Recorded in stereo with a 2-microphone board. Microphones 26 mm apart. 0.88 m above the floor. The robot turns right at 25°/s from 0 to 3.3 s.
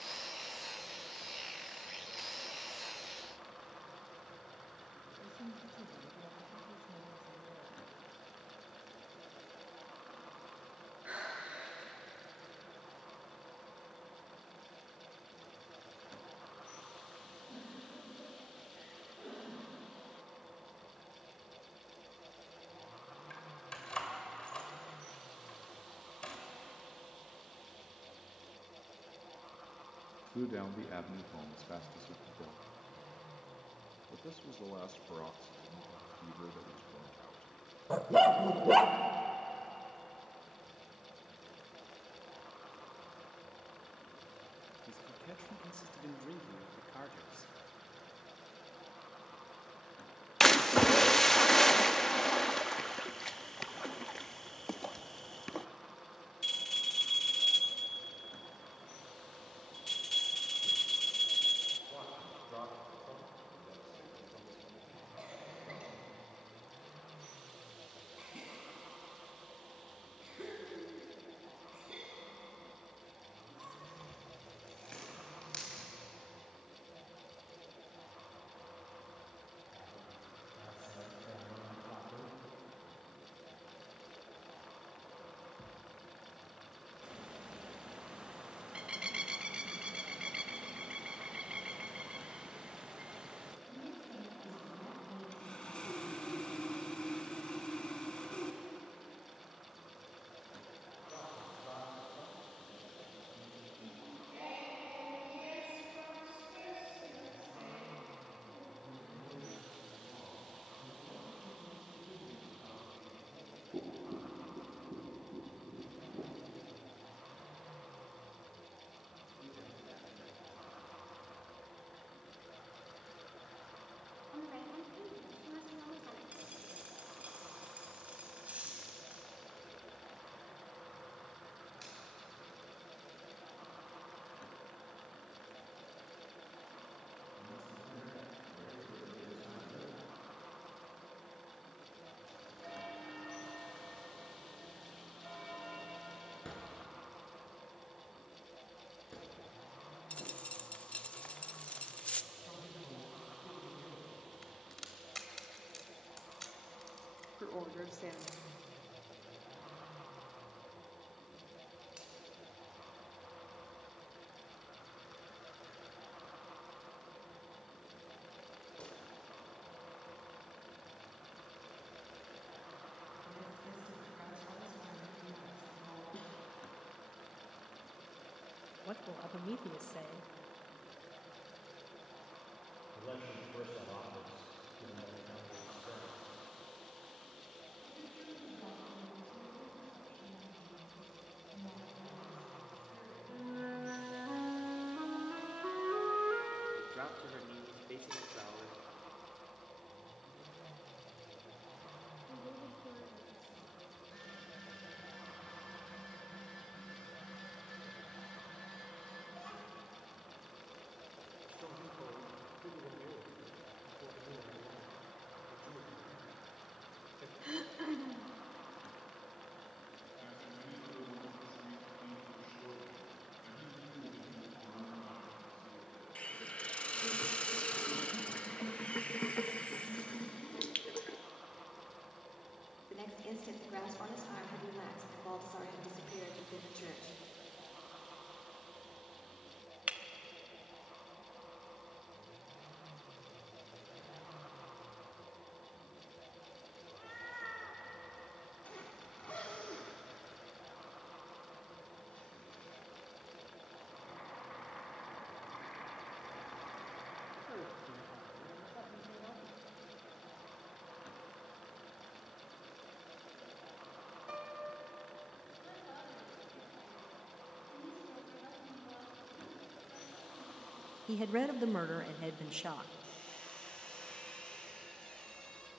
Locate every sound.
5.2 s a woman speaking: 35° right (ahead or behind), 1.2 m
11.0 s breathing: 70° right (ahead or behind), 7 m
17.2 s a giggle: 25° left (ahead or behind), 9.5 m
23.3 s keys jangling: 40° left (ahead or behind), 2.5 m
30.3 s a man speaking: 45° left (ahead or behind), 0.8 m
34.1 s a man speaking: 35° left (ahead or behind), 0.8 m
37.9 s a dog barking: 5° right (ahead or behind), 0.9 m
44.9 s a man speaking: 40° left (ahead or behind), 1.1 m
50.4 s a splash: 15° left (ahead or behind), 0.6 m
56.4 s a bell: 10° left (ahead or behind), 0.6 m
61.9 s a man speaking: 10° left (ahead or behind), 4.5 m
65.2 s a cough: 45° right (ahead or behind), 4.5 m
68.2 s a gasp: 35° right (ahead or behind), 4 m
73.8 s tearing paper: 40° left (ahead or behind), 4.5 m
79.7 s a man speaking: 35° left (ahead or behind), 3.5 m
85.6 s a thud: 75° left (ahead or behind), 2.5 m
87.0 s a bird: 40° right (ahead or behind), 0.7 m
93.7 s a woman speaking: 5° left (ahead or behind), 6.5 m
95.3 s sawing: 40° left (ahead or behind), 2 m
101.1 s a man speaking: 70° left (ahead or behind), 5 m
103.8 s singing: 80° right, 6.5 m
108.8 s a man speaking: 20° right (ahead or behind), 6.5 m
113.7 s tapping: 85° right, 8.5 m
119.3 s a man speaking: 40° right (ahead or behind), 6.5 m
124.3 s a woman speaking: 70° right (ahead or behind), 2.5 m
126.3 s a dropped coin: 70° right (ahead or behind), 3 m
131.8 s a finger snap: 10° left (ahead or behind), 5.5 m
137.4 s a man speaking: centre (ahead or behind), 6.5 m
142.3 s a bell: 10° left (ahead or behind), 5.5 m
146.4 s a thud: 30° left (ahead or behind), 4 m
150.1 s a dropped coin: 60° left (ahead or behind), 0.6 m
152.3 s a man speaking: 25° left (ahead or behind), 6 m
154.4 s a crack: 15° left (ahead or behind), 1.8 m
157.4 s a woman speaking: 15° right (ahead or behind), 1.7 m
162.0 s a finger snap: 40° right (ahead or behind), 3 m
168.8 s a gunshot: 45° left (ahead or behind), 2.5 m
173.2 s a woman speaking: 50° right (ahead or behind), 6 m
176.1 s a snare drum: 60° left (ahead or behind), 2.5 m
178.8 s a woman speaking: 30° left (ahead or behind), 1.0 m
182.9 s a man speaking: 45° left (ahead or behind), 3.5 m
187.8 s a woman speaking: 70° left (ahead or behind), 7 m
193.3 s a flute: 60° right (ahead or behind), 1.8 m
196.8 s a man speaking: 75° right (ahead or behind), 1.9 m
198.1 s dishes clattering: 35° right (ahead or behind), 1.7 m
202.3 s a woman speaking: 30° left (ahead or behind), 1.9 m
204.0 s a phone buzzing: 40° left (ahead or behind), 6.5 m
209.3 s a child speaking: 30° left (ahead or behind), 3 m
211.5 s a man speaking: 65° right (ahead or behind), 3 m
217.4 s throat clearing: 40° right (ahead or behind), 1.0 m
220.2 s a man speaking: 60° left (ahead or behind), 7.5 m
226.2 s a hiss: 55° left (ahead or behind), 0.7 m
232.9 s a woman speaking: 50° left (ahead or behind), 2.5 m
239.9 s breaking glass: 85° right, 0.9 m
246.9 s a cat meowing: 15° left (ahead or behind), 2.5 m
248.6 s a zipper: 65° left (ahead or behind), 2 m
254.0 s boiling: 25° left (ahead or behind), 6 m
257.4 s a man speaking: 50° left (ahead or behind), 1.7 m
264.3 s a piano: 45° right (ahead or behind), 1.3 m
265.6 s a woman speaking: 60° left (ahead or behind), 6 m
271.1 s a woman speaking: 30° right (ahead or behind), 0.8 m
273.0 s a squeak: 45° left (ahead or behind), 2.5 m